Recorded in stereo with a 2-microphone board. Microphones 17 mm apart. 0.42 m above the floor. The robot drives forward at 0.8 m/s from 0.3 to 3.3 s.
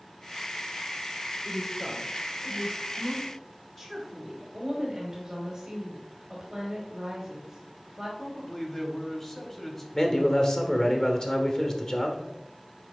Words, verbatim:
It is dark. It is move cheerfully. A woman enters on the scene. A planet rises. Black probably there were substitutes. Mandy will have supper ready by the time we finish the job.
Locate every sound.
1.4 s a woman speaking: 20° left (ahead or behind), 1.0 m; by 4.4 s 10° left (ahead or behind), 2.5 m
4.5 s a woman speaking: 25° right (ahead or behind), 1.5 m
8.2 s a man speaking: 20° left (ahead or behind), 1.4 m
9.9 s a man speaking: 40° left (ahead or behind), 1.2 m